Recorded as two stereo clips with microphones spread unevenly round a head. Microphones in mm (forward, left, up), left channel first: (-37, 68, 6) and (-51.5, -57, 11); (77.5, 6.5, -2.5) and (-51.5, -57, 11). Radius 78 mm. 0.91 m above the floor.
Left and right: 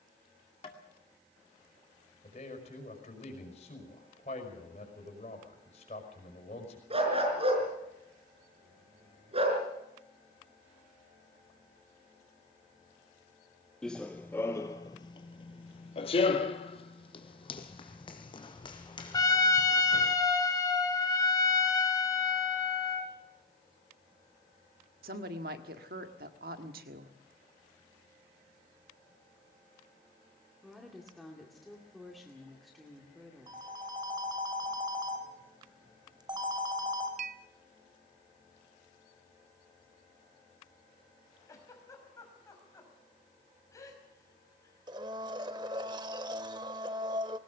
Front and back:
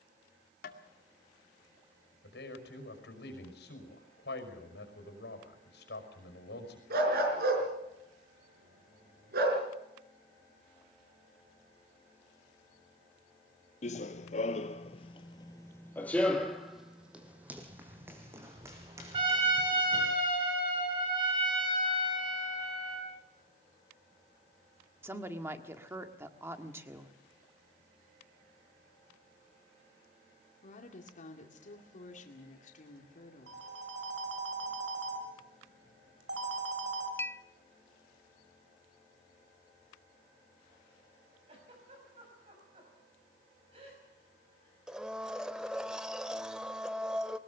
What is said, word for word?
A day or two after leaving Suwa, Huailiu met with a robber who stopped him in a lonesome place. Listo, grabando. Acción. Somebody might get hurt that oughtn't to. Herodotus found it still flourishing and extremely fertile.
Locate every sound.
0.6 s tapping: 25° left, 2 m
2.2 s a man speaking: 35° left, 5.5 m
6.9 s a dog barking: 140° right, 5.5 m
13.8 s running footsteps: 5° right, 1.3 m; by 20.1 s 135° left, 4 m
19.1 s a trumpet: 145° left, 4.5 m
25.0 s a woman speaking: 80° right, 1.7 m
30.6 s a woman speaking: 5° right, 2 m
33.5 s a phone ringing: 155° right, 3 m
37.2 s a clink: 50° right, 0.6 m
41.5 s a giggle: 150° left, 5.5 m
44.9 s a blender: 80° right, 0.7 m